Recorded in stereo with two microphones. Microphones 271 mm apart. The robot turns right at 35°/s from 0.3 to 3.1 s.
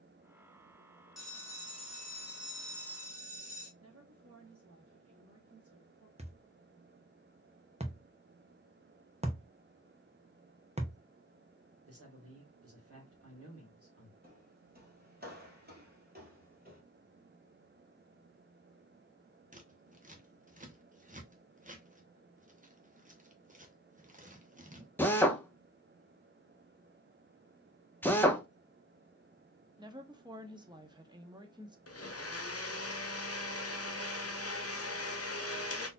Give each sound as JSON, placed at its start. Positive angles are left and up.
{"t": 1.2, "sound": "a bell", "azimuth_deg": 0, "distance_m": 1.1}
{"t": 3.8, "sound": "a woman speaking", "side_deg": -60, "distance_m": 1.5}
{"t": 6.2, "sound": "a thud", "side_deg": -25, "distance_m": 0.7}
{"t": 11.8, "sound": "a man speaking", "side_deg": -55, "distance_m": 1.9}
{"t": 14.2, "sound": "footsteps", "side_deg": -35, "distance_m": 1.9}
{"t": 19.5, "sound": "scissors", "side_deg": -30, "distance_m": 0.8}
{"t": 25.0, "sound": "a drill", "side_deg": 5, "distance_m": 0.7}
{"t": 29.8, "sound": "a woman speaking", "side_deg": -15, "distance_m": 0.8}
{"t": 31.9, "sound": "a blender", "side_deg": 60, "distance_m": 0.6}